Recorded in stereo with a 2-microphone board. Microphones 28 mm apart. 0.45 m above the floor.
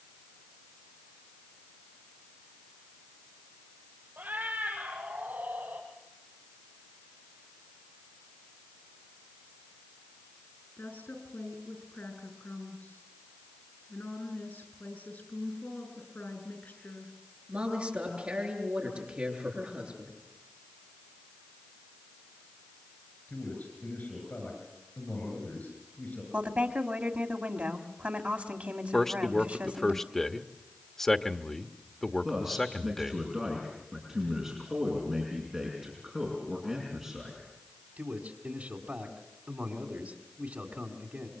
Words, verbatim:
Dust a plate with cracker crumbs, and on this place a spoonful of the fried mixture. Molly stopped carrying water to care for her husband. While the banker loitered near the window, Clement Austin came into First, the room. First, the work of the first day. Secondly, the work Thus, of the second next day. Next to a dike, bituminous coil may be baked to coke or anthracite. To which initial fact, among others, we shall come again.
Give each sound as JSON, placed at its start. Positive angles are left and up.
{"t": 4.2, "sound": "a cat meowing", "side_deg": -80, "distance_m": 6.0}
{"t": 10.8, "sound": "a woman speaking", "side_deg": 75, "distance_m": 6.5}
{"t": 17.5, "sound": "a woman speaking", "side_deg": -45, "distance_m": 8.0}
{"t": 23.3, "sound": "a man speaking", "side_deg": 65, "distance_m": 8.0}
{"t": 26.3, "sound": "a woman speaking", "side_deg": -60, "distance_m": 2.5}
{"t": 28.9, "sound": "a man speaking", "side_deg": 10, "distance_m": 1.0}
{"t": 32.2, "sound": "a man speaking", "side_deg": -20, "distance_m": 5.5}
{"t": 38.0, "sound": "a man speaking", "side_deg": -65, "distance_m": 3.5}